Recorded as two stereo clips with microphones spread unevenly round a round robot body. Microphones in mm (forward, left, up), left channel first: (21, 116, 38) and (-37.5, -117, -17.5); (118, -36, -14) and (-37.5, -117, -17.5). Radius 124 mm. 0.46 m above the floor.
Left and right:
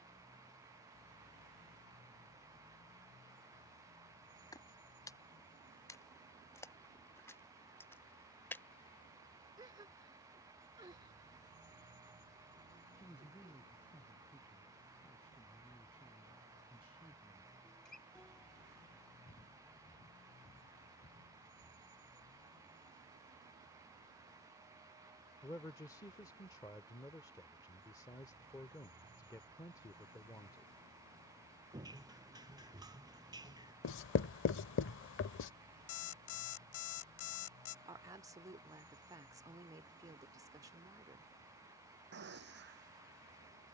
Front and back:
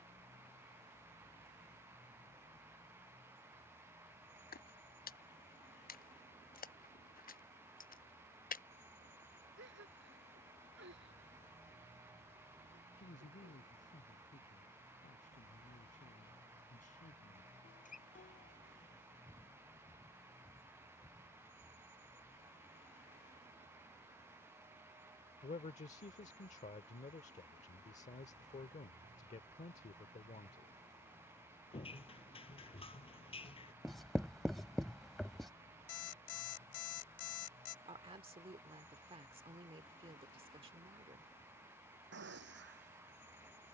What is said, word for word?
However, Josephus contrived another stratagem besides the foregoing to get plenty of what they wanted. Our absolute lack of facts only made the field of discussion wider.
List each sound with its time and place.
4.5 s footsteps: straight ahead; by 8.7 s 5° right
9.6 s a gasp: straight behind
13.0 s a man speaking: 10° right
17.6 s a guitar: 10° right
19.2 s breathing: 135° left
25.4 s a man speaking: 5° right
31.7 s dripping: 30° right
33.8 s writing: 115° left
35.9 s an alarm clock: 45° left
37.9 s a woman speaking: 140° right
42.1 s a gunshot: 150° right